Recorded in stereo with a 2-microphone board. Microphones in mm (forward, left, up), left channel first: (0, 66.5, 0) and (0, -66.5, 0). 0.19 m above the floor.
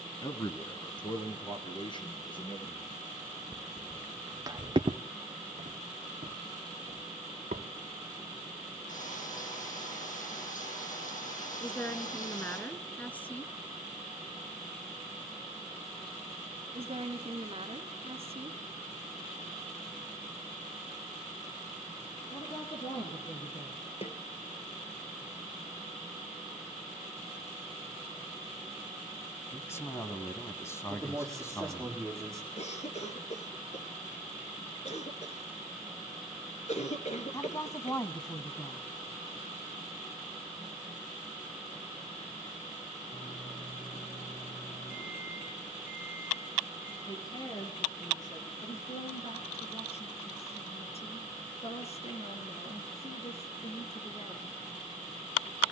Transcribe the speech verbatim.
Everywhere, toiling population is inevitable. Is there anything the matter? asked C. Is there anything the matter? asked C. What about the dog before you go? Nick smiled a little at the sergeant's the more successful he is. Have a glass of wine before you go. Take care, he said. It is going back to Washington society. Fellas, stay on and I don't see this thing to the well.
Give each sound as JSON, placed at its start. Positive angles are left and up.
{"t": 0.2, "sound": "a man speaking", "side_deg": 35, "distance_m": 1.4}
{"t": 3.5, "sound": "footsteps", "side_deg": 0, "distance_m": 1.3}
{"t": 8.9, "sound": "frying", "side_deg": 80, "distance_m": 7.0}
{"t": 11.6, "sound": "a woman speaking", "side_deg": 10, "distance_m": 1.7}
{"t": 16.7, "sound": "a woman speaking", "side_deg": -50, "distance_m": 2.0}
{"t": 22.3, "sound": "a woman speaking", "side_deg": 45, "distance_m": 4.5}
{"t": 24.0, "sound": "a snare drum", "side_deg": 50, "distance_m": 0.8}
{"t": 29.5, "sound": "a man speaking", "side_deg": 20, "distance_m": 1.4}
{"t": 30.9, "sound": "a man speaking", "side_deg": 0, "distance_m": 6.0}
{"t": 32.6, "sound": "a cough", "side_deg": 60, "distance_m": 2.0}
{"t": 37.3, "sound": "a woman speaking", "side_deg": 25, "distance_m": 1.1}
{"t": 43.1, "sound": "a microwave", "side_deg": 75, "distance_m": 4.5}
{"t": 47.0, "sound": "a woman speaking", "side_deg": 30, "distance_m": 4.5}
{"t": 48.6, "sound": "a woman speaking", "side_deg": 50, "distance_m": 3.0}